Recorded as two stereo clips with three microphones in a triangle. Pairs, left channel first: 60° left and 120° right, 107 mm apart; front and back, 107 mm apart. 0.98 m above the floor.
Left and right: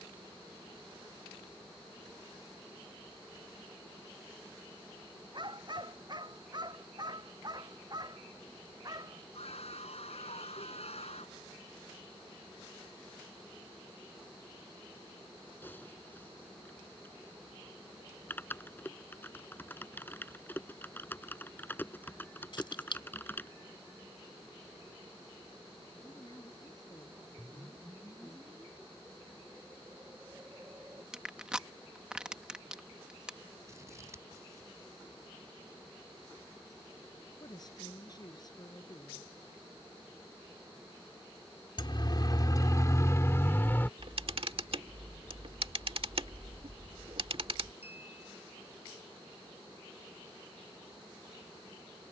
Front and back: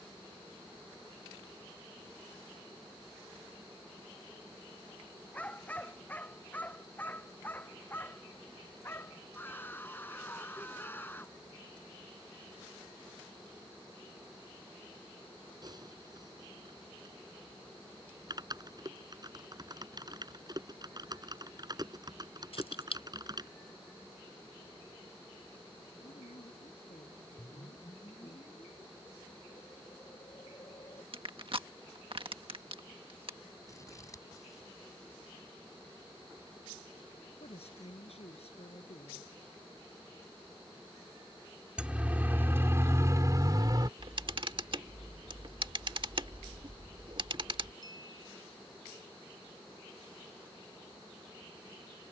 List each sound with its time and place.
5.3 s a dog barking: 75° right; by 9.2 s 65° right
9.3 s a scream: 70° left
15.6 s typing on a keyboard: 130° left
22.5 s keys jangling: 20° left
26.0 s a woman speaking: 5° left
27.4 s a whoosh: 50° right
31.1 s crushing: 160° left
33.7 s scissors: 60° right
37.4 s a woman speaking: 10° left
41.8 s a siren: 100° left; by 43.9 s 130° left
44.0 s a camera shutter: 145° right
47.8 s a clink: 50° right